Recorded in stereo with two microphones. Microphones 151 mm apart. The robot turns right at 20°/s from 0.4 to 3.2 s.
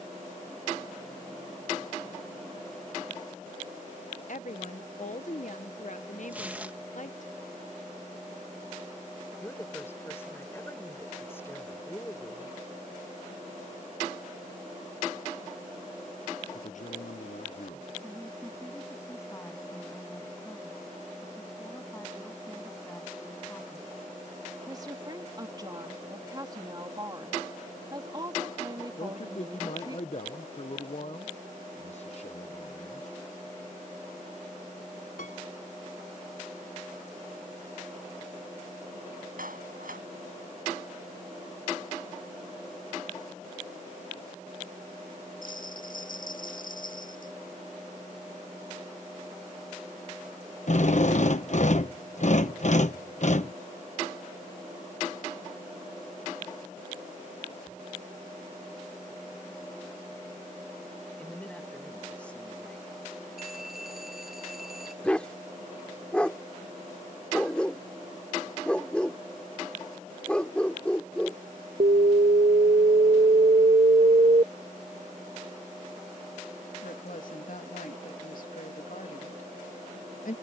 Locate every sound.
4.3 s a woman speaking: 60° left (ahead or behind)
6.3 s tearing paper: 10° right (ahead or behind)
9.4 s a woman speaking: 15° left (ahead or behind)
16.5 s a man speaking: 60° left (ahead or behind)
18.0 s a woman speaking: 20° left (ahead or behind)
24.7 s a woman speaking: 30° right (ahead or behind)
29.0 s a man speaking: 50° left (ahead or behind)
35.2 s a piano: 75° left (ahead or behind)
39.4 s a clap: 75° right (ahead or behind)
45.4 s a bell: 75° left (ahead or behind)
50.7 s a drill: 55° left (ahead or behind)
57.7 s a thud: 50° right (ahead or behind)
61.2 s a man speaking: 10° left (ahead or behind)
63.4 s a phone ringing: centre (ahead or behind)
65.0 s a dog barking: 10° left (ahead or behind)
71.8 s an alarm: 55° right (ahead or behind)
76.8 s a woman speaking: 70° left (ahead or behind)